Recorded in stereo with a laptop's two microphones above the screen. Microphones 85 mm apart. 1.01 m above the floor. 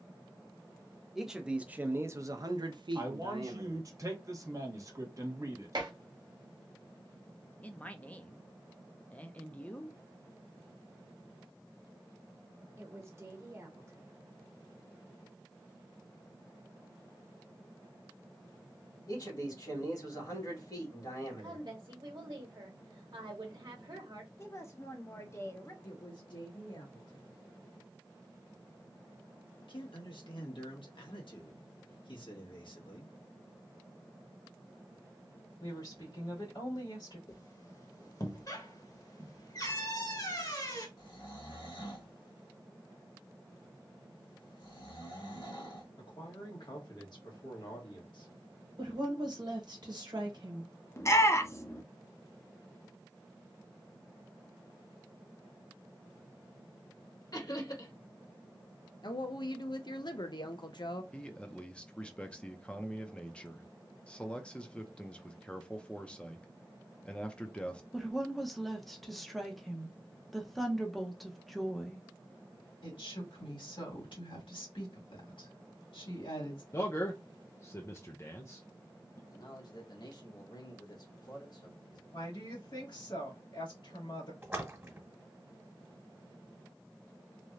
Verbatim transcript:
Each of these chimneys was a hundred feet I in want diameter. you to take this manuscript and read it. In my name? And, and you? It was Davy Appleton. Each of these chimneys was a hundred feet in diameter. Come, Bessie, we will leave her. I wouldn't have her heart. Give us one more day to rip. It was Davy Appleton. I can't understand Durham's attitude, he said evasively. We were speaking of it only yesterday. Acquiring confidence before an audience. But one was left to strike him. Ass! And what will you do with your liberty, Uncle Joe? He, at least, respects the economy of nature, selects his victims with careful foresight, and after death... But one was left to strike him, the thunderbolt of joy. It shook me so to have to speak of that. She added... Dogger, said Mister Dance. The knowledge that the nation will ring with its blood and sweat. Why do you think so? Asked her mother.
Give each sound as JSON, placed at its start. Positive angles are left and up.
{"t": 1.1, "sound": "a man speaking", "side_deg": 0, "distance_m": 0.9}
{"t": 3.0, "sound": "a man speaking", "side_deg": -40, "distance_m": 1.2}
{"t": 5.8, "sound": "dishes clattering", "side_deg": -65, "distance_m": 0.8}
{"t": 7.6, "sound": "a man speaking", "side_deg": 20, "distance_m": 0.6}
{"t": 12.8, "sound": "a woman speaking", "side_deg": -30, "distance_m": 1.3}
{"t": 19.1, "sound": "a man speaking", "side_deg": 45, "distance_m": 1.6}
{"t": 21.4, "sound": "a woman speaking", "side_deg": -70, "distance_m": 1.1}
{"t": 24.4, "sound": "a woman speaking", "side_deg": 30, "distance_m": 0.7}
{"t": 25.8, "sound": "a woman speaking", "side_deg": 60, "distance_m": 0.8}
{"t": 29.6, "sound": "a man speaking", "side_deg": 75, "distance_m": 1.2}
{"t": 35.6, "sound": "a woman speaking", "side_deg": 60, "distance_m": 1.7}
{"t": 37.3, "sound": "a squeak", "side_deg": 45, "distance_m": 0.9}
{"t": 41.0, "sound": "snoring", "side_deg": 60, "distance_m": 1.7}
{"t": 46.0, "sound": "a man speaking", "side_deg": 60, "distance_m": 1.4}
{"t": 48.8, "sound": "a woman speaking", "side_deg": -60, "distance_m": 1.2}
{"t": 51.0, "sound": "a shout", "side_deg": 35, "distance_m": 0.8}
{"t": 57.3, "sound": "laughter", "side_deg": 50, "distance_m": 1.1}
{"t": 59.0, "sound": "a woman speaking", "side_deg": 60, "distance_m": 0.5}
{"t": 61.1, "sound": "a man speaking", "side_deg": 15, "distance_m": 0.7}
{"t": 67.9, "sound": "a woman speaking", "side_deg": 0, "distance_m": 0.9}
{"t": 72.8, "sound": "a woman speaking", "side_deg": 75, "distance_m": 1.8}
{"t": 76.7, "sound": "a man speaking", "side_deg": 35, "distance_m": 0.5}
{"t": 79.3, "sound": "a man speaking", "side_deg": 55, "distance_m": 1.4}
{"t": 82.1, "sound": "a woman speaking", "side_deg": 75, "distance_m": 1.7}
{"t": 84.4, "sound": "a splash", "side_deg": -25, "distance_m": 1.4}